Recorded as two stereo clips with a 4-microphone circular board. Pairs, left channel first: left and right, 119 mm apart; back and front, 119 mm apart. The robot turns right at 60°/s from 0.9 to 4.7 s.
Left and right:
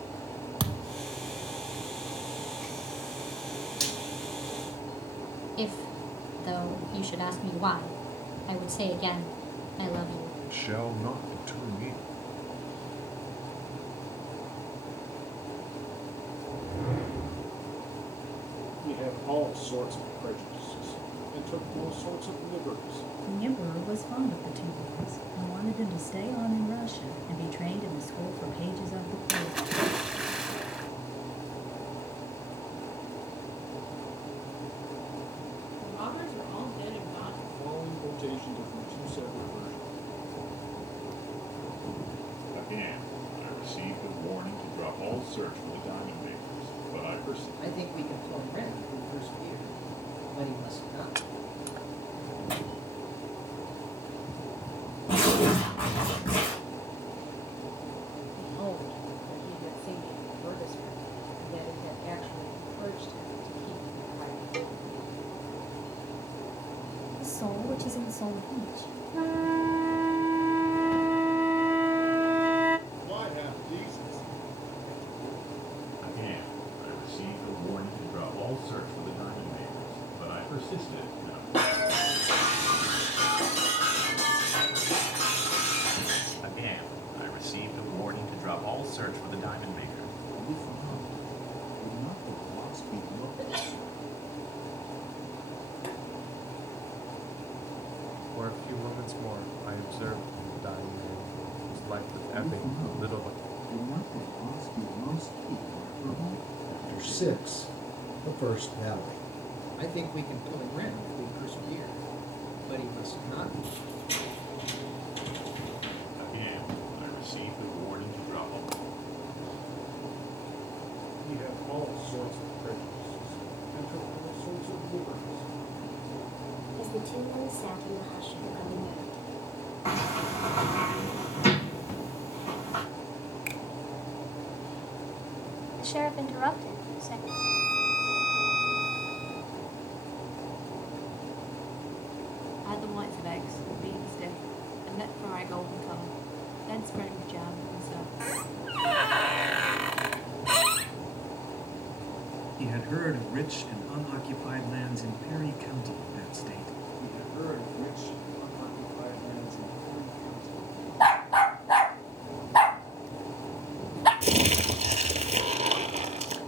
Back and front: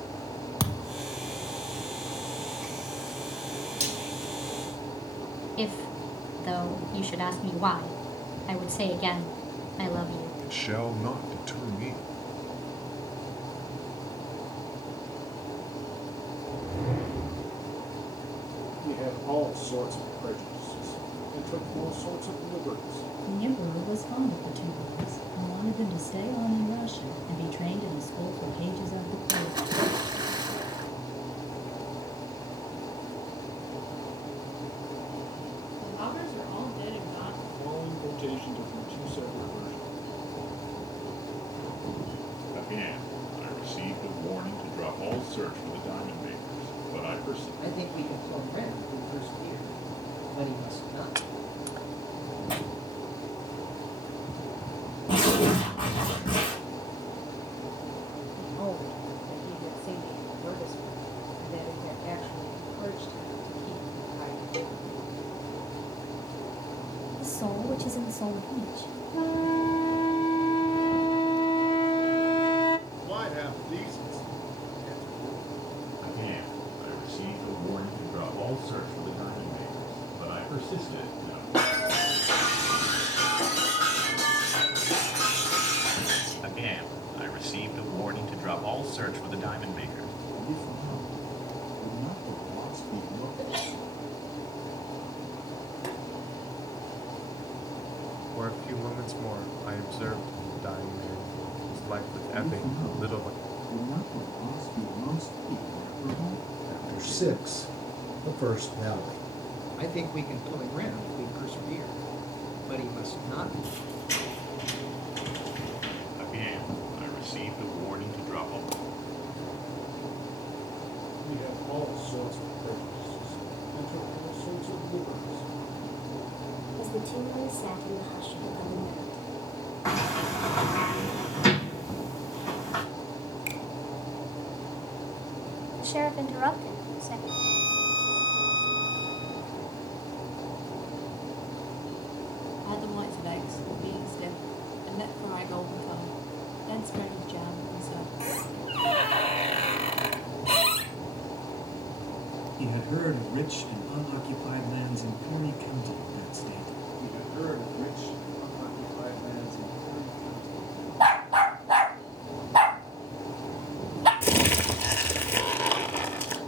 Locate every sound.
0.6 s a thud: 125° right, 0.6 m
3.8 s frying: straight ahead, 4.5 m; by 4.1 s 20° left, 4.5 m
5.6 s a woman speaking: 105° left, 1.6 m
10.4 s a man speaking: 90° right, 1.2 m
16.5 s a whoosh: 110° left, 7 m
18.8 s a man speaking: 115° left, 6 m
23.3 s a woman speaking: 160° left, 2.5 m
29.3 s a splash: 5° right, 1.3 m
35.8 s a woman speaking: 125° left, 4 m
37.4 s a man speaking: 150° left, 5 m
42.5 s a man speaking: 120° left, 3.5 m
47.6 s a man speaking: 130° left, 5 m
51.1 s chopping: 40° right, 0.6 m
52.5 s tearing paper: 130° left, 5 m
58.4 s a woman speaking: 100° left, 7 m
64.5 s a cowbell: 10° left, 1.0 m
67.2 s a woman speaking: 135° left, 1.3 m
69.1 s a flute: 160° right, 0.5 m
72.9 s a man speaking: 90° left, 2.5 m
76.0 s a man speaking: 50° left, 2.5 m
81.5 s breaking glass: 100° left, 5.5 m
86.4 s a man speaking: 80° left, 1.8 m
90.3 s a man speaking: 120° left, 6 m
93.4 s a sneeze: 155° left, 2.5 m
95.8 s boiling: 60° left, 3.5 m
98.4 s a man speaking: 100° right, 1.0 m
102.3 s a man speaking: 135° left, 2.0 m
106.7 s a man speaking: 60° left, 3 m
109.8 s a man speaking: 100° left, 2 m
113.6 s a squeak: 120° left, 3 m
116.2 s a man speaking: 85° left, 1.9 m
118.7 s a pop: straight behind, 0.9 m
121.2 s a man speaking: 165° left, 1.9 m
126.8 s a woman speaking: 135° left, 5 m
129.8 s a sliding door: 115° left, 2.5 m
133.5 s a finger snap: straight behind, 1.8 m
135.8 s a woman speaking: 25° left, 0.9 m
137.3 s a violin: 170° left, 0.7 m
142.7 s a woman speaking: 165° left, 1.8 m
148.2 s a squeak: 175° left, 1.4 m
152.6 s a man speaking: 170° left, 2 m
157.0 s a man speaking: 105° left, 7 m
161.0 s a dog barking: 45° left, 2 m
164.2 s crumpling: 110° right, 0.8 m